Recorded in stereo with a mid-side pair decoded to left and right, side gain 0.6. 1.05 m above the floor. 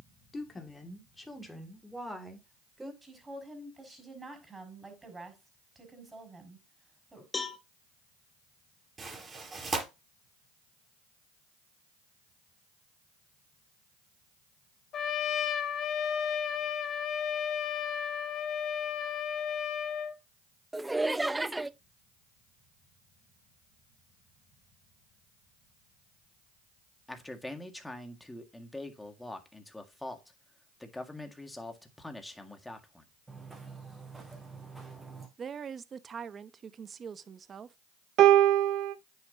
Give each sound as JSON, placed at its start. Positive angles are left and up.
{"t": 0.3, "sound": "a woman speaking", "azimuth_deg": 25, "distance_m": 2.0}
{"t": 3.0, "sound": "a woman speaking", "azimuth_deg": -20, "distance_m": 5.5}
{"t": 7.3, "sound": "a cowbell", "azimuth_deg": 20, "distance_m": 1.1}
{"t": 9.0, "sound": "tearing paper", "azimuth_deg": -25, "distance_m": 4.5}
{"t": 14.9, "sound": "a trumpet", "azimuth_deg": 45, "distance_m": 1.2}
{"t": 20.7, "sound": "laughter", "azimuth_deg": -10, "distance_m": 0.7}
{"t": 27.1, "sound": "a man speaking", "azimuth_deg": 10, "distance_m": 1.9}
{"t": 33.3, "sound": "footsteps", "azimuth_deg": -15, "distance_m": 3.5}
{"t": 35.4, "sound": "a woman speaking", "azimuth_deg": -35, "distance_m": 0.8}
{"t": 38.2, "sound": "a piano", "azimuth_deg": -55, "distance_m": 0.7}